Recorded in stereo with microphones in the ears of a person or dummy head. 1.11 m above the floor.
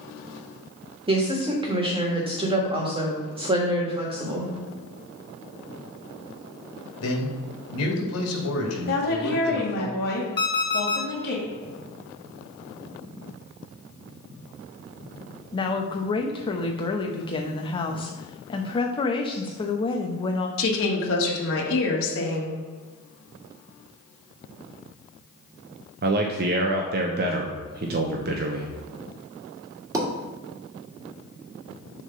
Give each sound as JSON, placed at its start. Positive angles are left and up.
{"t": 1.1, "sound": "a woman speaking", "side_deg": -25, "distance_m": 1.3}
{"t": 7.0, "sound": "a man speaking", "side_deg": 80, "distance_m": 2.0}
{"t": 8.9, "sound": "a woman speaking", "side_deg": 65, "distance_m": 1.8}
{"t": 10.4, "sound": "an alarm clock", "side_deg": 25, "distance_m": 2.0}
{"t": 15.5, "sound": "a woman speaking", "side_deg": 30, "distance_m": 0.8}
{"t": 20.6, "sound": "a woman speaking", "side_deg": 70, "distance_m": 1.6}
{"t": 26.0, "sound": "a man speaking", "side_deg": -40, "distance_m": 0.6}
{"t": 29.9, "sound": "a pop", "side_deg": -20, "distance_m": 1.9}